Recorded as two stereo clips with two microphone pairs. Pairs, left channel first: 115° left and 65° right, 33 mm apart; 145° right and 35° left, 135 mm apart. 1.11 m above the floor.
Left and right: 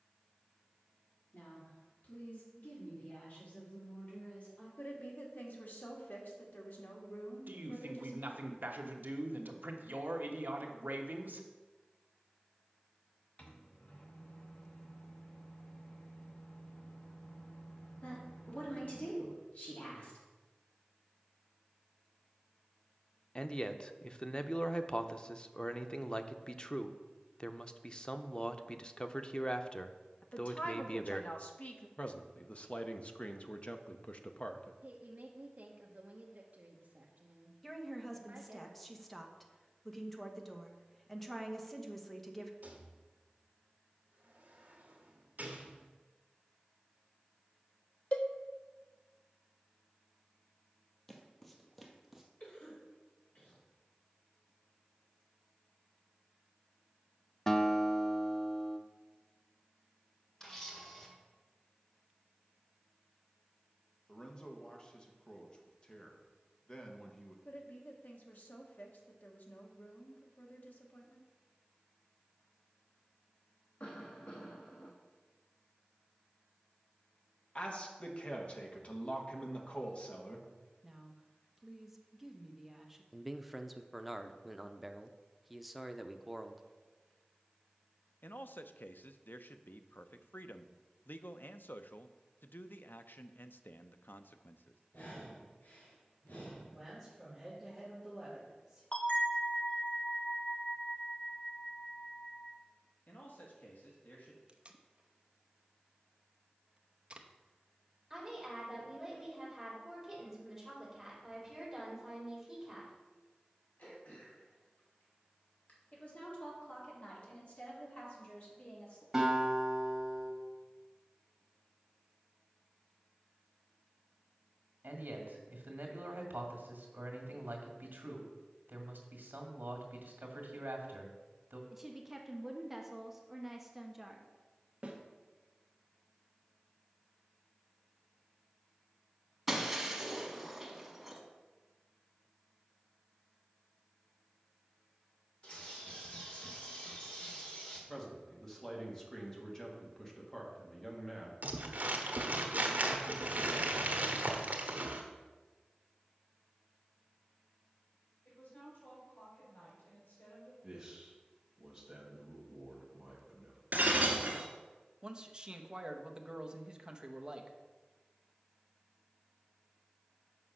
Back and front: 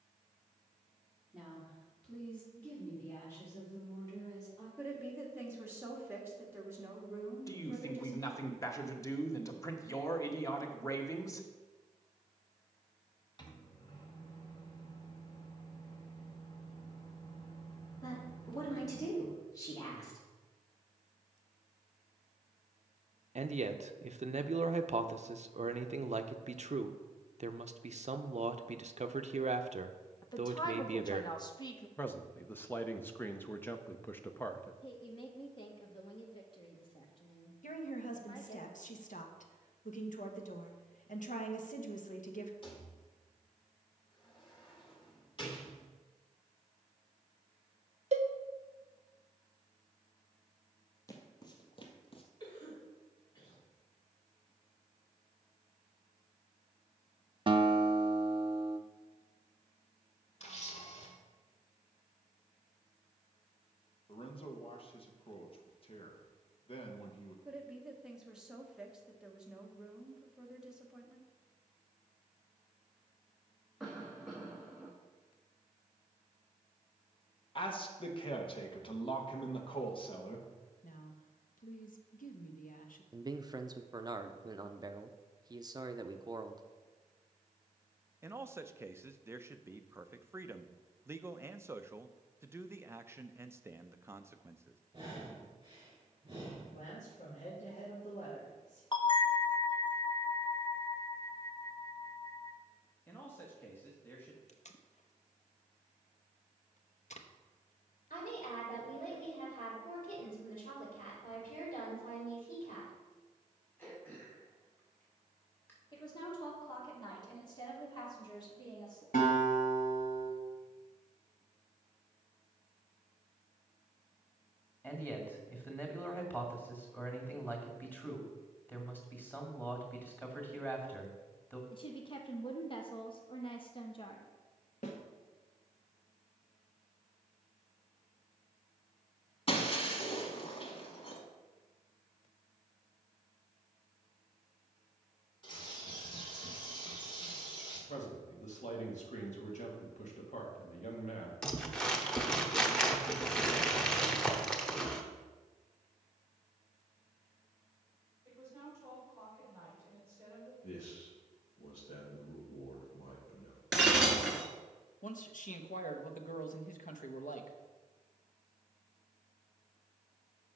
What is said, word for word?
Now, please give me the ashes of the mortar as I... Could it be that things were so fixed that there was no room? Do you think we've nothing better to do than to print your idiotic ravings? But what am I to do? She asked. And yet, if the nebular hypothesis or anything like it be true, there must be some law to be discovered hereafter, though it may be a very... Presently, the sliding screens were gently pushed apart. Kate, you make me think of the winged victory this afternoon. Hearing her husband's steps, she stopped, looking toward the door, and trying assiduously to give... Lorenzo watched his approach with terror. Then, when he was... Could it be that things were so fixed that there was no room for further disappointment? Ask the caretaker to lock him in the coal cellar. Now, please give me the ashes. And being friends with Bernard, went on Beryl, he is sorry that we quarreled. In all such cases, there should be perfect freedom, legal and social, to do the action and stand the consequences. Glanced from head to head of the letter. In all such cases, there should... I may add that we lately have had four kittens from the chocolate cat by a pure dun Siamese he-cat. It was now twelve o'clock at night, and instead of the passengers being asleep... And yet, if the nebular hypothesis or anything like it be true, there must be some law to be discovered hereafter, though... It should be kept in wooden vessels or nice stone jars. Presently, the sliding screens were gently pushed apart, and a young man... It was now twelve o'clock at night, and instead of the... This was then the reward of my benevolence. Once she inquired what the girls in his country were like.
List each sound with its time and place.
1.3 s a woman speaking: 115° left, 2.5 m; by 4.7 s 150° left, 5 m
4.8 s a woman speaking: 105° left, 1.9 m
7.5 s a man speaking: 85° right, 1.1 m
13.4 s a microwave: 155° left, 1.3 m
18.0 s a woman speaking: 150° left, 3 m
23.4 s a man speaking: 55° left, 0.5 m
30.2 s a woman speaking: 155° left, 1.0 m
32.0 s a man speaking: 150° left, 0.7 m
34.8 s a woman speaking: 100° right, 0.9 m
37.6 s a woman speaking: 165° right, 1.2 m
42.6 s a rattle: 100° right, 1.6 m
48.1 s a cowbell: 65° left, 0.8 m
51.1 s footsteps: 175° left, 1.3 m; by 52.2 s 150° right, 1.5 m
52.4 s a cough: 155° left, 3.5 m
57.5 s a guitar: 50° left, 0.6 m
60.4 s a camera shutter: 175° right, 1.8 m
64.1 s a man speaking: 175° left, 1.3 m
67.5 s a woman speaking: 120° left, 1.4 m
73.8 s a cough: 125° left, 1.5 m
77.5 s a man speaking: 165° left, 1.3 m
80.8 s a woman speaking: 150° right, 1.1 m
83.1 s a man speaking: 10° left, 0.5 m
88.2 s a man speaking: 110° left, 0.5 m
94.9 s breathing: 90° left, 4 m
96.6 s a man speaking: 160° right, 3 m
98.9 s a bell: 160° left, 1.0 m
103.1 s a man speaking: 140° left, 1.4 m
104.5 s tape being pulled: 120° right, 0.8 m
108.1 s a woman speaking: 150° right, 4 m
113.8 s throat clearing: 140° left, 2.5 m
115.9 s a woman speaking: 155° left, 3 m
119.1 s a guitar: 150° right, 2.5 m
124.8 s a man speaking: 75° right, 1.9 m
131.7 s a woman speaking: 140° right, 0.8 m
134.8 s a snare drum: 120° right, 1.5 m
139.5 s breaking glass: 145° right, 1.3 m
145.4 s a bird: 160° left, 2 m
147.9 s a man speaking: 175° right, 1.6 m
151.4 s crumpling: 70° right, 1.0 m
158.2 s a woman speaking: 105° left, 4 m
160.6 s a man speaking: 145° right, 1.8 m
163.7 s breaking glass: 60° right, 1.9 m
165.0 s a man speaking: 130° right, 0.9 m